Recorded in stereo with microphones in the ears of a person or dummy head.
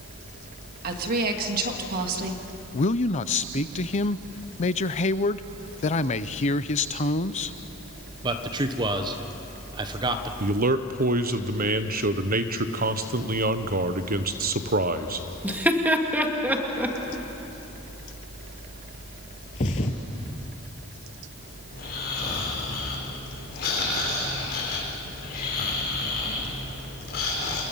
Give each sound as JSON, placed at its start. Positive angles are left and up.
{"t": 0.8, "sound": "a woman speaking", "side_deg": -55, "distance_m": 2.0}
{"t": 2.7, "sound": "a man speaking", "side_deg": 40, "distance_m": 0.5}
{"t": 8.2, "sound": "a man speaking", "side_deg": -25, "distance_m": 1.2}
{"t": 10.4, "sound": "a man speaking", "side_deg": -50, "distance_m": 0.9}
{"t": 15.4, "sound": "laughter", "side_deg": -10, "distance_m": 2.5}
{"t": 19.5, "sound": "a thud", "side_deg": 30, "distance_m": 1.7}
{"t": 21.7, "sound": "snoring", "side_deg": 60, "distance_m": 4.5}